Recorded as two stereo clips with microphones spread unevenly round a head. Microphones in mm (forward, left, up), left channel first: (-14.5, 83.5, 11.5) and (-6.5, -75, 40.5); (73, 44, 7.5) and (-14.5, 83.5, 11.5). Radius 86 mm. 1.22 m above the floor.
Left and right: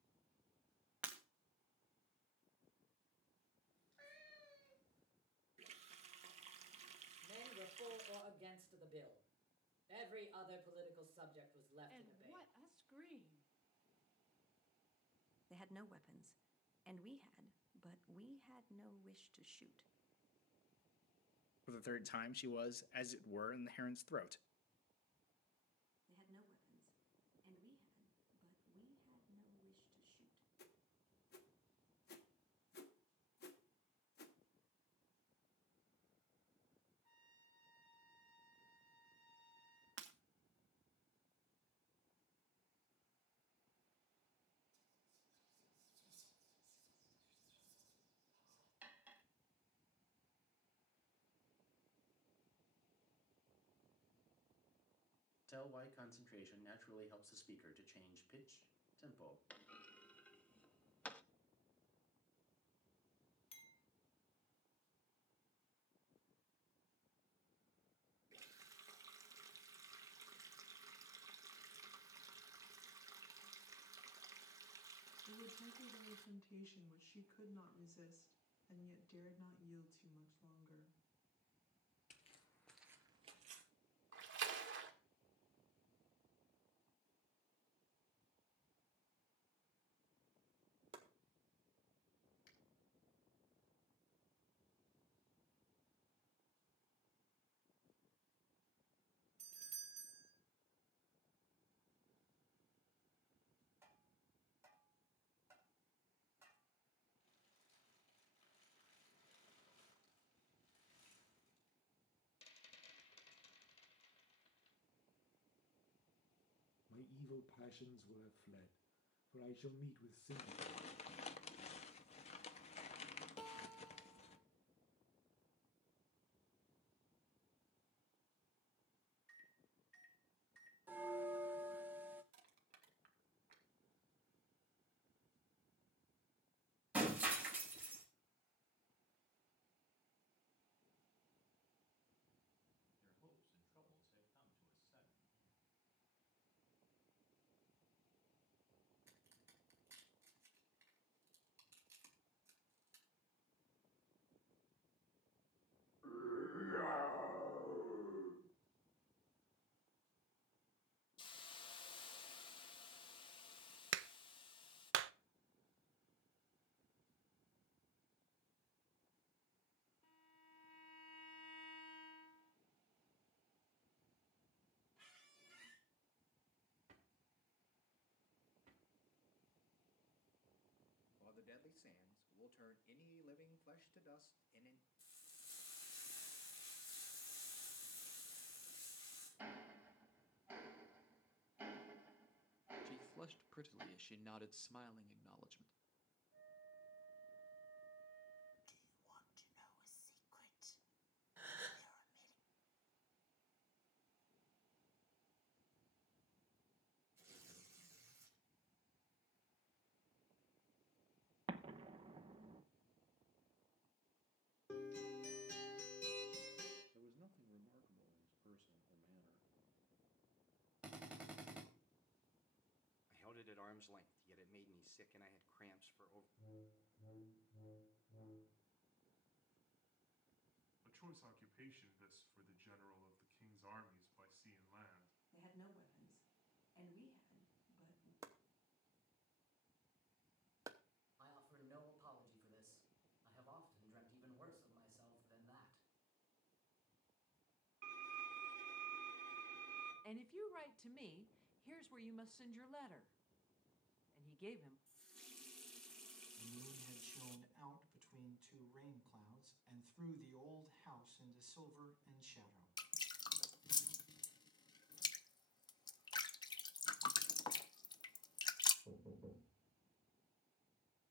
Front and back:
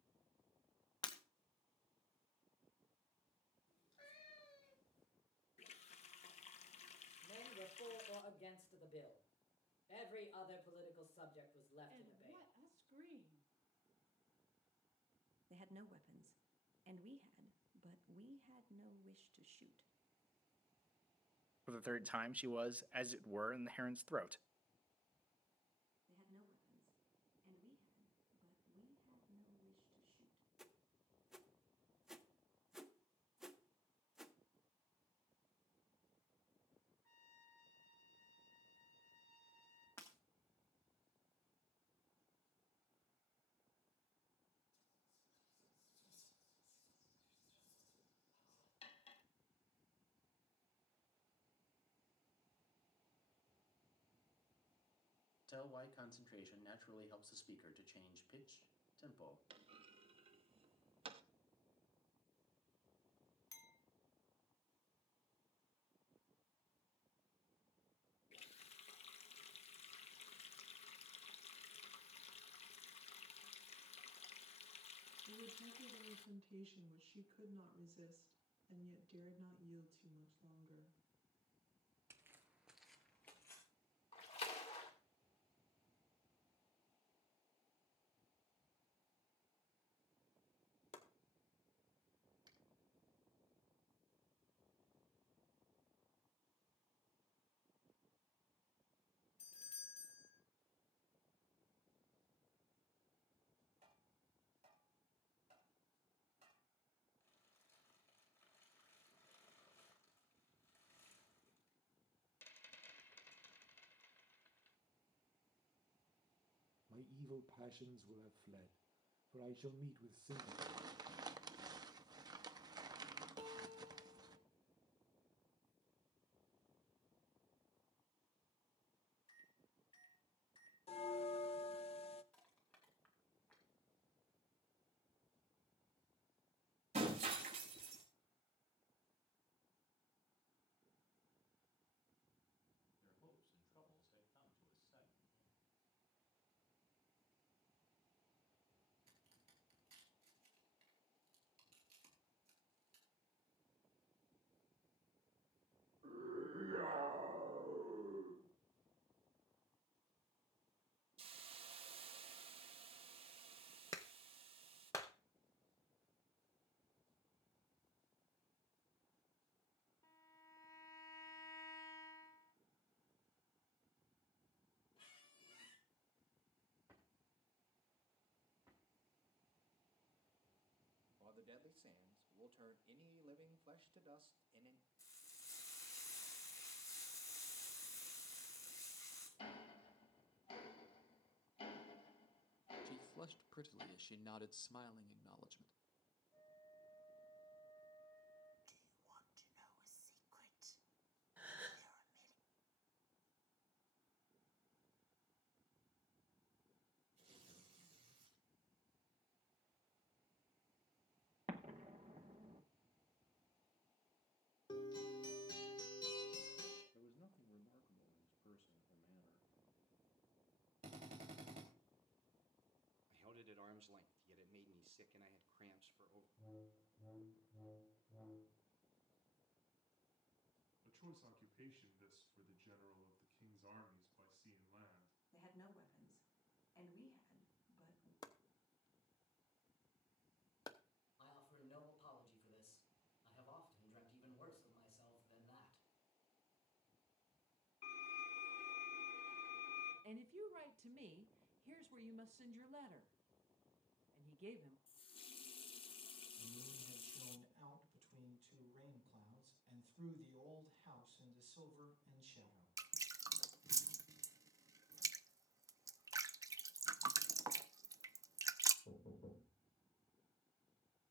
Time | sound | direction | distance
1.0 | breaking glass | 20° right | 1.3 m
3.7 | a cat meowing | 10° left | 10 m
5.6 | a running tap | 35° right | 0.9 m
7.2 | a man speaking | 30° right | 3.5 m
11.9 | a woman speaking | 175° right | 1.7 m
15.5 | a woman speaking | 175° right | 1.0 m
21.7 | a man speaking | 80° left | 0.6 m
26.1 | a woman speaking | 150° right | 5.5 m
30.6 | a whoosh | 70° left | 1.4 m
37.0 | a trumpet | 30° left | 5.5 m
40.0 | breaking glass | 100° right | 1.5 m
44.7 | whispering | 35° right | 3 m
48.8 | cutlery clinking | 10° right | 1.1 m
55.5 | a man speaking | 15° left | 2.0 m
59.5 | a clunk | 165° left | 0.8 m
63.5 | a clink | 30° left | 1.8 m
68.3 | a running tap | 20° right | 0.9 m
75.3 | a woman speaking | 165° left | 6 m
82.1 | footsteps | 125° left | 1.4 m
84.1 | a splash | 65° right | 1.9 m
90.9 | chopping | 40° right | 1.5 m
92.5 | a finger snap | 115° left | 4.5 m
99.4 | a doorbell | 30° right | 4.5 m
103.8 | tapping | 165° right | 5 m
107.2 | crumpling | 35° left | 8.5 m
112.4 | a rattle | 40° left | 2 m
116.9 | a man speaking | 115° left | 0.8 m
120.3 | crumpling | 145° left | 0.7 m
123.4 | a guitar | 175° right | 1.2 m
129.3 | a microwave | 5° left | 3 m
130.9 | a bell | 10° right | 0.7 m
132.3 | crushing | 105° right | 2 m
136.9 | breaking glass | 170° right | 6 m
143.0 | a man speaking | 20° left | 5 m
149.1 | a crack | 160° right | 3 m
156.0 | a scream | 170° left | 5 m
161.2 | a hiss | 155° left | 0.8 m
163.9 | a clap | 95° right | 0.5 m
170.0 | a violin | 30° left | 2 m
175.0 | a squeak | 5° left | 3.5 m
176.9 | a drawer | 130° right | 2 m
181.2 | a man speaking | 125° left | 1.4 m
185.0 | frying | 30° left | 4.5 m
189.4 | ticking | 15° right | 1.8 m
192.8 | a man speaking | 10° left | 0.8 m
196.3 | a flute | 100° right | 3.5 m
198.7 | whispering | 125° left | 0.7 m
201.4 | a gasp | 145° right | 1.2 m
207.2 | tearing paper | 165° right | 5 m
211.5 | an explosion | 145° right | 0.7 m
214.7 | a guitar | 15° left | 3.5 m
216.9 | a man speaking | 35° right | 1.1 m
220.8 | a drill | 175° right | 3 m
223.1 | a man speaking | 165° left | 1.3 m
226.4 | a whoosh | 55° left | 1.7 m
230.8 | a man speaking | 170° right | 5 m
235.3 | a woman speaking | 25° left | 7.5 m
238.2 | chopping | 50° right | 0.7 m
241.2 | a man speaking | 10° right | 7.5 m
247.8 | a violin | 50° right | 3.5 m
250.0 | a woman speaking | straight behind | 0.9 m
254.9 | a running tap | 5° left | 0.8 m
256.4 | a man speaking | 175° right | 5.5 m
262.8 | dripping | 120° left | 0.6 m
268.9 | knocking | 5° right | 4 m